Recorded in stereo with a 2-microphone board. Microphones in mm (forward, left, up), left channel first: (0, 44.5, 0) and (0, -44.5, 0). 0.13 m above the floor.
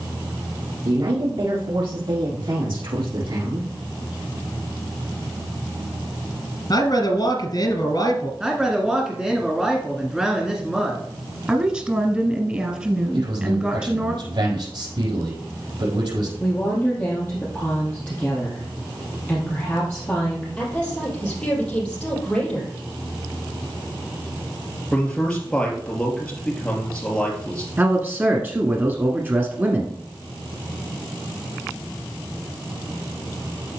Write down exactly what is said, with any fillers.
United their forces, they advanced towards the town. I'd rather walk at the end of a rifle. I'd rather walk at the end of a rifle than drown in this mud. I reached London in the afternoon it was and got to North. Which vanished speedily, but which was. We wandered down to the pond together, and perhaps find. At this sight, his fear became still greater. From the first fight, the locust becomes a lifeless. How absurd, too, were those overdressed women.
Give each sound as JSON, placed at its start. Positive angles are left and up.
{"t": 0.8, "sound": "a man speaking", "side_deg": -60, "distance_m": 3.5}
{"t": 6.7, "sound": "a man speaking", "side_deg": 50, "distance_m": 1.7}
{"t": 8.4, "sound": "a man speaking", "side_deg": -5, "distance_m": 1.5}
{"t": 11.5, "sound": "a woman speaking", "side_deg": -15, "distance_m": 1.4}
{"t": 13.1, "sound": "a man speaking", "side_deg": -75, "distance_m": 5.5}
{"t": 16.4, "sound": "a woman speaking", "side_deg": 20, "distance_m": 3.0}
{"t": 20.6, "sound": "a woman speaking", "side_deg": 15, "distance_m": 4.0}
{"t": 24.9, "sound": "a man speaking", "side_deg": 10, "distance_m": 3.0}
{"t": 27.8, "sound": "a man speaking", "side_deg": -20, "distance_m": 1.2}